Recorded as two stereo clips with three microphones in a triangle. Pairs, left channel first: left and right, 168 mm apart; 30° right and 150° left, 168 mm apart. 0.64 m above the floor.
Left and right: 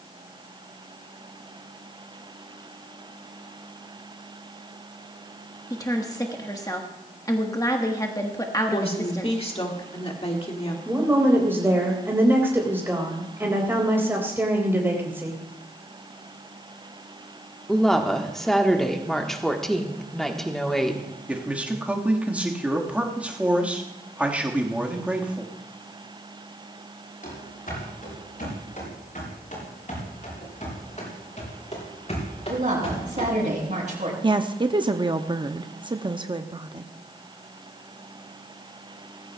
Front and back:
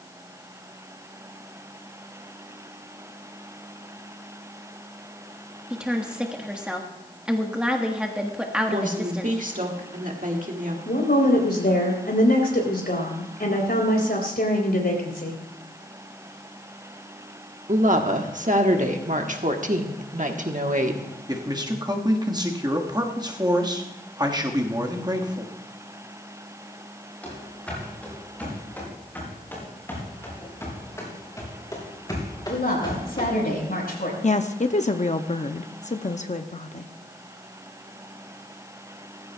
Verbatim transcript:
He turned sick at herself, and would gladly have been put out of existence. Beef stock and that bacon, yeah. One moment it was there, and the next it was gone, and I found myself staring into vacancy. Lava, Saturday, March fourteenth, nineteen oh eight. If Mister Copley can secure apartments for us, I shall be more than grateful. Lava, Saturday, March fourteenth. Yes, it is a real bird, said those who had bought it.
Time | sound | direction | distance
5.7 | a woman speaking | 75° left | 1.1 m
8.7 | a woman speaking | 135° left | 1.8 m
10.8 | a woman speaking | 15° right | 3.5 m
17.7 | a woman speaking | 175° left | 1.3 m
21.3 | a man speaking | 165° right | 1.3 m
27.2 | running footsteps | 55° left | 6.5 m
32.5 | a woman speaking | 50° right | 5 m
34.2 | a woman speaking | 40° right | 0.7 m